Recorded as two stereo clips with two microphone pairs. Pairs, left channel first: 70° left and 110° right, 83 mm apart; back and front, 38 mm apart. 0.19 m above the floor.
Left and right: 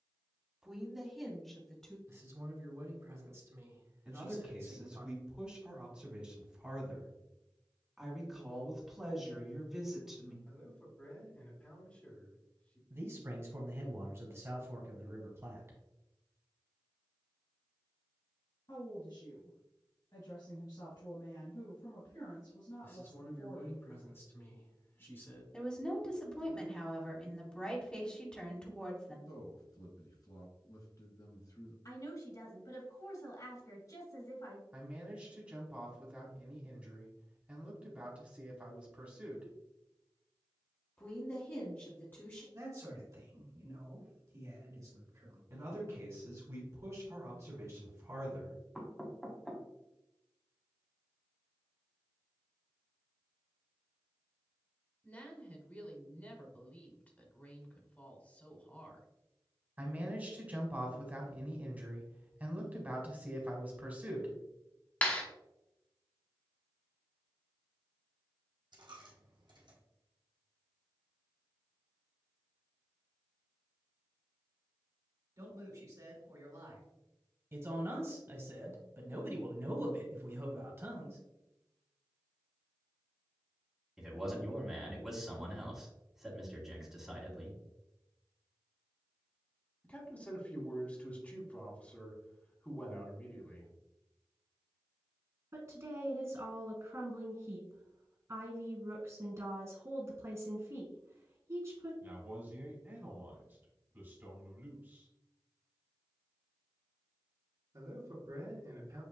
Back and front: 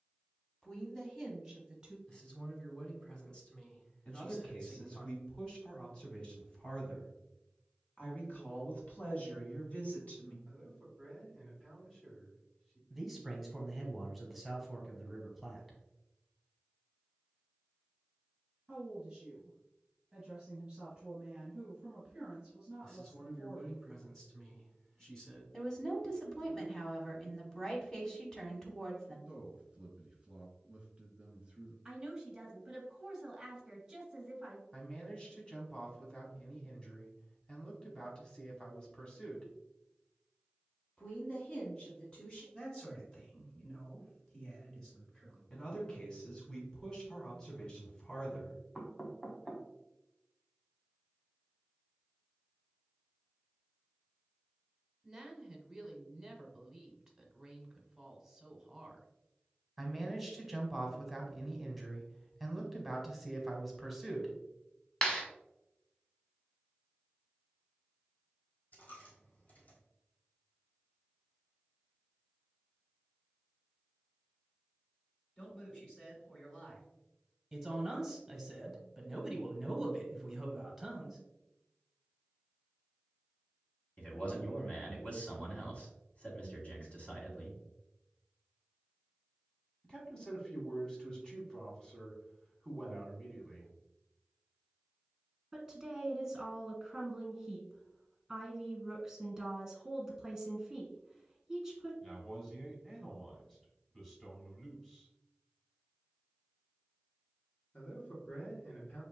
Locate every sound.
0.6 s a woman speaking: straight behind, 1.1 m; by 2.0 s 10° left, 1.1 m
2.1 s a man speaking: 135° right, 1.3 m
4.0 s a man speaking: 165° right, 1.7 m
8.0 s a woman speaking: 170° left, 2 m
10.4 s a man speaking: 120° left, 1.6 m
12.9 s a man speaking: 85° right, 1.1 m
18.7 s a woman speaking: 70° left, 1.9 m
22.8 s a man speaking: 105° left, 1.9 m
25.5 s a woman speaking: 130° left, 1.2 m
29.3 s a man speaking: 55° left, 1.8 m
31.9 s a woman speaking: 75° left, 1.9 m
34.7 s a man speaking: 160° right, 1.0 m
41.0 s a woman speaking: 125° left, 1.3 m
42.5 s a man speaking: 120° right, 2 m
45.5 s a man speaking: 125° right, 1.4 m
48.8 s knocking: 140° left, 0.9 m
55.0 s a woman speaking: 65° left, 1.0 m
59.8 s a man speaking: 85° right, 1.0 m
65.0 s a clap: 125° left, 1.1 m
68.7 s a dropped coin: 135° right, 1.4 m
75.4 s a man speaking: 120° right, 2.5 m
77.5 s a man speaking: 85° right, 1.2 m
84.0 s a man speaking: 170° left, 1.6 m
89.8 s a man speaking: 125° left, 1.4 m
95.5 s a woman speaking: 80° right, 1.4 m
102.0 s a man speaking: 110° right, 1.7 m
107.7 s a man speaking: 140° right, 2 m